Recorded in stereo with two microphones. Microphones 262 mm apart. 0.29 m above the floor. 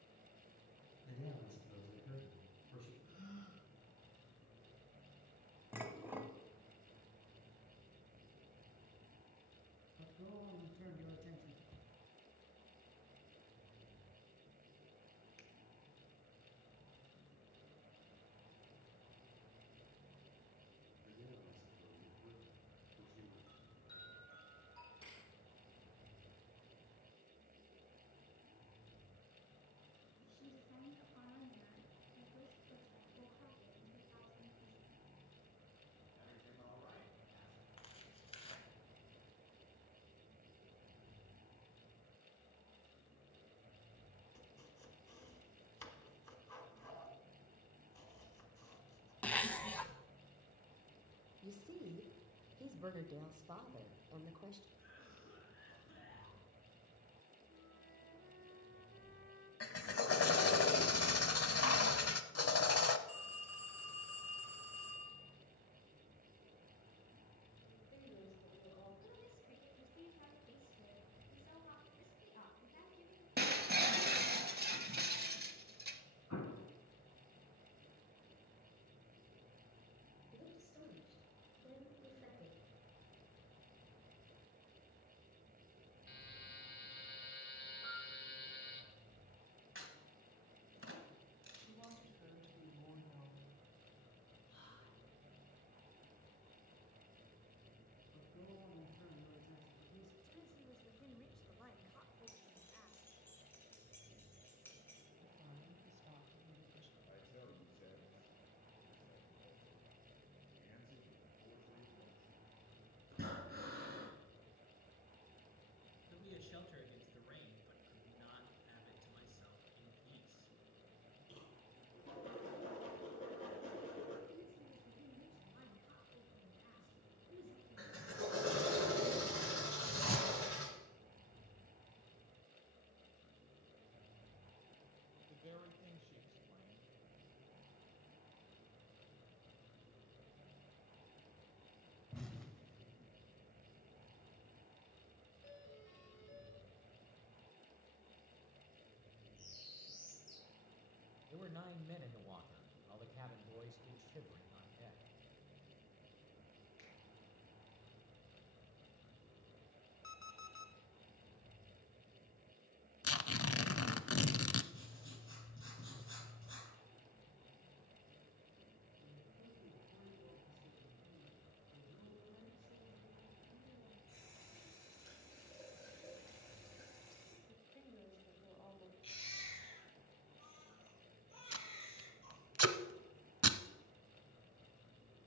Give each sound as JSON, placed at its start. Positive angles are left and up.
{"t": 1.1, "sound": "a man speaking", "side_deg": 65, "distance_m": 5.5}
{"t": 3.0, "sound": "a gasp", "side_deg": 35, "distance_m": 3.5}
{"t": 5.7, "sound": "dishes clattering", "side_deg": -5, "distance_m": 1.1}
{"t": 10.0, "sound": "a man speaking", "side_deg": -45, "distance_m": 2.5}
{"t": 11.7, "sound": "a cupboard door", "side_deg": -20, "distance_m": 0.5}
{"t": 15.4, "sound": "a finger snap", "side_deg": 40, "distance_m": 1.6}
{"t": 21.0, "sound": "a man speaking", "side_deg": -40, "distance_m": 5.0}
{"t": 23.5, "sound": "a chime", "side_deg": 15, "distance_m": 5.0}
{"t": 25.0, "sound": "a thud", "side_deg": 20, "distance_m": 5.0}
{"t": 30.2, "sound": "a woman speaking", "side_deg": 60, "distance_m": 3.5}
{"t": 36.1, "sound": "a man speaking", "side_deg": 65, "distance_m": 5.5}
{"t": 37.8, "sound": "tearing paper", "side_deg": 20, "distance_m": 1.2}
{"t": 44.4, "sound": "chopping", "side_deg": 10, "distance_m": 1.5}
{"t": 49.2, "sound": "a zipper", "side_deg": 5, "distance_m": 0.8}
{"t": 51.4, "sound": "a woman speaking", "side_deg": -15, "distance_m": 0.9}
{"t": 54.8, "sound": "a cough", "side_deg": 55, "distance_m": 2.5}
{"t": 57.5, "sound": "a flute", "side_deg": -45, "distance_m": 2.0}
{"t": 59.6, "sound": "a drill", "side_deg": 65, "distance_m": 0.7}
{"t": 63.1, "sound": "a phone ringing", "side_deg": 75, "distance_m": 2.5}
{"t": 67.6, "sound": "a woman speaking", "side_deg": 55, "distance_m": 6.5}
{"t": 69.0, "sound": "a woman speaking", "side_deg": 35, "distance_m": 2.5}
{"t": 73.4, "sound": "breaking glass", "side_deg": -40, "distance_m": 0.9}
{"t": 76.3, "sound": "an explosion", "side_deg": 75, "distance_m": 1.6}
{"t": 80.3, "sound": "a woman speaking", "side_deg": 0, "distance_m": 6.0}
{"t": 86.1, "sound": "a buzzer", "side_deg": 40, "distance_m": 1.5}
{"t": 87.8, "sound": "a piano", "side_deg": 30, "distance_m": 3.5}
{"t": 89.8, "sound": "a crack", "side_deg": -50, "distance_m": 2.0}
{"t": 91.6, "sound": "a woman speaking", "side_deg": 0, "distance_m": 1.7}
{"t": 94.5, "sound": "whispering", "side_deg": 70, "distance_m": 4.5}
{"t": 98.1, "sound": "a man speaking", "side_deg": 70, "distance_m": 3.5}
{"t": 100.2, "sound": "a woman speaking", "side_deg": 0, "distance_m": 1.1}
{"t": 102.3, "sound": "keys jangling", "side_deg": 10, "distance_m": 1.9}
{"t": 105.2, "sound": "a woman speaking", "side_deg": -25, "distance_m": 1.5}
{"t": 107.0, "sound": "a man speaking", "side_deg": 35, "distance_m": 1.3}
{"t": 113.1, "sound": "breathing", "side_deg": -35, "distance_m": 2.5}
{"t": 116.1, "sound": "a man speaking", "side_deg": 50, "distance_m": 1.8}
{"t": 121.3, "sound": "a whoosh", "side_deg": 30, "distance_m": 4.0}
{"t": 124.3, "sound": "a woman speaking", "side_deg": -50, "distance_m": 3.0}
{"t": 127.8, "sound": "a drill", "side_deg": -60, "distance_m": 3.5}
{"t": 129.8, "sound": "a whoosh", "side_deg": -35, "distance_m": 1.0}
{"t": 135.3, "sound": "a woman speaking", "side_deg": -25, "distance_m": 1.0}
{"t": 142.1, "sound": "an explosion", "side_deg": 0, "distance_m": 1.0}
{"t": 145.4, "sound": "a doorbell", "side_deg": 50, "distance_m": 2.5}
{"t": 149.4, "sound": "a bird", "side_deg": 70, "distance_m": 4.0}
{"t": 151.3, "sound": "a man speaking", "side_deg": -15, "distance_m": 1.0}
{"t": 156.8, "sound": "a finger snap", "side_deg": 55, "distance_m": 5.0}
{"t": 160.0, "sound": "an alarm clock", "side_deg": 55, "distance_m": 0.7}
{"t": 163.0, "sound": "tearing paper", "side_deg": 65, "distance_m": 0.5}
{"t": 164.7, "sound": "writing", "side_deg": 50, "distance_m": 7.0}
{"t": 169.0, "sound": "a man speaking", "side_deg": -70, "distance_m": 4.0}
{"t": 174.1, "sound": "a running tap", "side_deg": 15, "distance_m": 5.5}
{"t": 177.5, "sound": "a woman speaking", "side_deg": 10, "distance_m": 1.9}
{"t": 179.0, "sound": "a baby crying", "side_deg": 20, "distance_m": 2.5}
{"t": 181.5, "sound": "tape being pulled", "side_deg": -65, "distance_m": 0.6}